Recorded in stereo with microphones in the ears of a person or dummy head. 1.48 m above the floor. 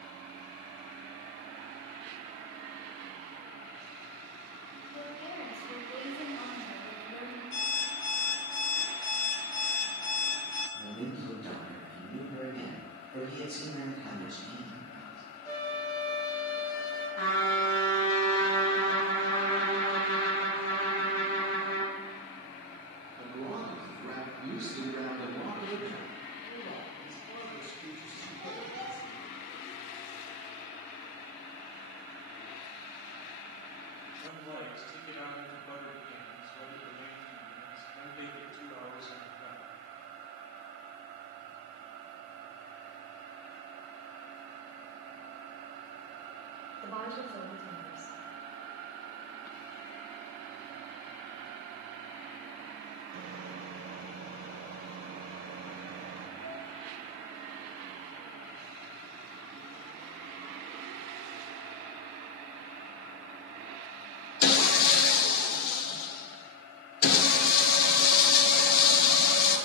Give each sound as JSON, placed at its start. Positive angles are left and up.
{"t": 4.9, "sound": "a woman speaking", "side_deg": 35, "distance_m": 1.6}
{"t": 7.5, "sound": "an alarm clock", "side_deg": 70, "distance_m": 2.0}
{"t": 10.7, "sound": "a man speaking", "side_deg": 10, "distance_m": 3.0}
{"t": 15.4, "sound": "a flute", "side_deg": 25, "distance_m": 2.0}
{"t": 17.2, "sound": "a trumpet", "side_deg": 65, "distance_m": 1.5}
{"t": 23.2, "sound": "a man speaking", "side_deg": -10, "distance_m": 1.8}
{"t": 26.5, "sound": "a man speaking", "side_deg": 35, "distance_m": 1.6}
{"t": 28.1, "sound": "a squeak", "side_deg": 75, "distance_m": 1.9}
{"t": 34.2, "sound": "a man speaking", "side_deg": 30, "distance_m": 2.0}
{"t": 46.8, "sound": "a woman speaking", "side_deg": -25, "distance_m": 1.1}
{"t": 53.1, "sound": "a microwave", "side_deg": -50, "distance_m": 0.5}
{"t": 56.4, "sound": "a flute", "side_deg": 50, "distance_m": 3.0}
{"t": 64.4, "sound": "sawing", "side_deg": 55, "distance_m": 0.7}